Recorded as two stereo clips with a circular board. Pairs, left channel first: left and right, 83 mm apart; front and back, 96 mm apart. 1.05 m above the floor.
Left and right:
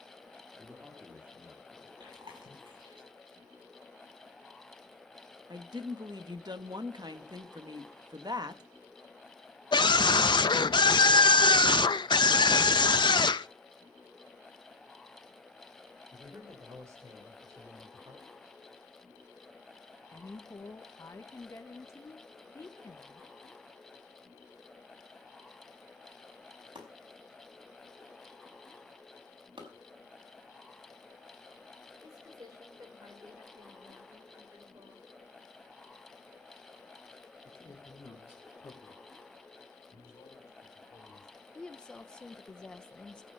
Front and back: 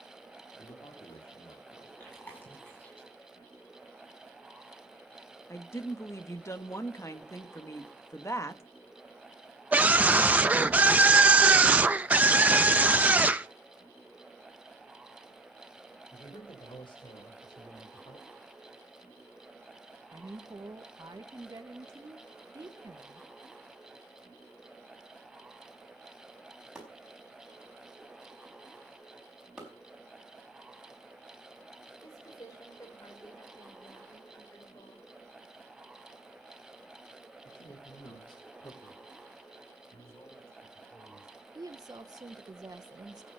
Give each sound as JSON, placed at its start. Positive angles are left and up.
{"t": 0.6, "sound": "a man speaking", "azimuth_deg": -25, "distance_m": 2.5}
{"t": 2.0, "sound": "chewing", "azimuth_deg": -70, "distance_m": 8.0}
{"t": 5.5, "sound": "a woman speaking", "azimuth_deg": -60, "distance_m": 1.2}
{"t": 9.7, "sound": "a scream", "azimuth_deg": 105, "distance_m": 0.6}
{"t": 16.1, "sound": "a man speaking", "azimuth_deg": -35, "distance_m": 4.5}
{"t": 20.1, "sound": "a woman speaking", "azimuth_deg": 135, "distance_m": 1.3}
{"t": 26.8, "sound": "chopping", "azimuth_deg": -95, "distance_m": 4.5}
{"t": 32.0, "sound": "a woman speaking", "azimuth_deg": -50, "distance_m": 4.5}
{"t": 37.5, "sound": "a man speaking", "azimuth_deg": 35, "distance_m": 3.5}
{"t": 39.9, "sound": "a man speaking", "azimuth_deg": 55, "distance_m": 4.5}
{"t": 41.5, "sound": "a woman speaking", "azimuth_deg": 165, "distance_m": 0.8}